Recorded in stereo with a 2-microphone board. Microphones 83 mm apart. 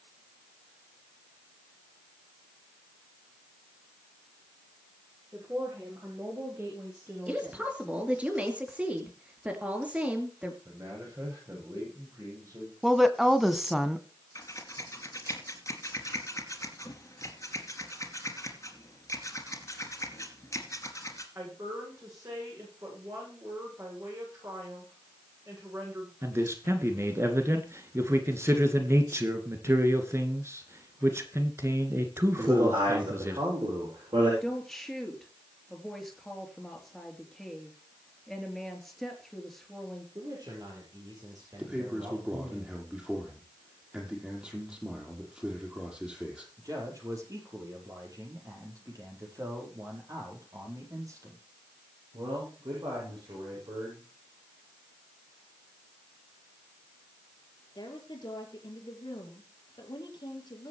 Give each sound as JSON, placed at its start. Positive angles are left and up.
{"t": 5.3, "sound": "a woman speaking", "side_deg": -35, "distance_m": 6.0}
{"t": 7.3, "sound": "a woman speaking", "side_deg": -15, "distance_m": 3.5}
{"t": 10.7, "sound": "a man speaking", "side_deg": -40, "distance_m": 7.5}
{"t": 12.8, "sound": "a woman speaking", "side_deg": -5, "distance_m": 1.0}
{"t": 14.3, "sound": "scissors", "side_deg": 40, "distance_m": 2.5}
{"t": 21.4, "sound": "a woman speaking", "side_deg": -40, "distance_m": 9.5}
{"t": 26.2, "sound": "a man speaking", "side_deg": -35, "distance_m": 2.5}
{"t": 32.4, "sound": "a man speaking", "side_deg": -65, "distance_m": 8.0}
{"t": 34.4, "sound": "a woman speaking", "side_deg": 5, "distance_m": 3.5}
{"t": 40.1, "sound": "a man speaking", "side_deg": -45, "distance_m": 5.0}
{"t": 41.6, "sound": "a man speaking", "side_deg": -10, "distance_m": 5.0}
{"t": 46.6, "sound": "a man speaking", "side_deg": -40, "distance_m": 4.5}
{"t": 52.1, "sound": "a man speaking", "side_deg": -60, "distance_m": 7.5}
{"t": 57.8, "sound": "a woman speaking", "side_deg": 60, "distance_m": 4.0}